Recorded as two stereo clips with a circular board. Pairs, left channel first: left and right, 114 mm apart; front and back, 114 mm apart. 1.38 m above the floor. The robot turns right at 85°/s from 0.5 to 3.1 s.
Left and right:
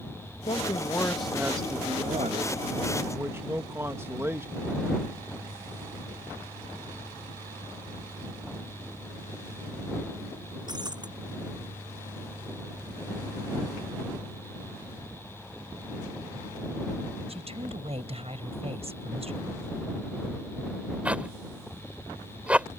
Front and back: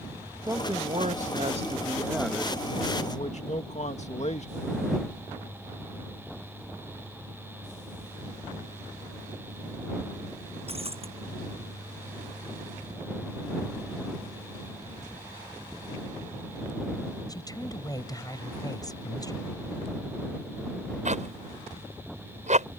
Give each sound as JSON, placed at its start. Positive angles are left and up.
{"t": 0.5, "sound": "a man speaking", "azimuth_deg": 115}
{"t": 10.7, "sound": "breaking glass", "azimuth_deg": -145}
{"t": 17.3, "sound": "a woman speaking", "azimuth_deg": -60}
{"t": 21.1, "sound": "a zipper", "azimuth_deg": -170}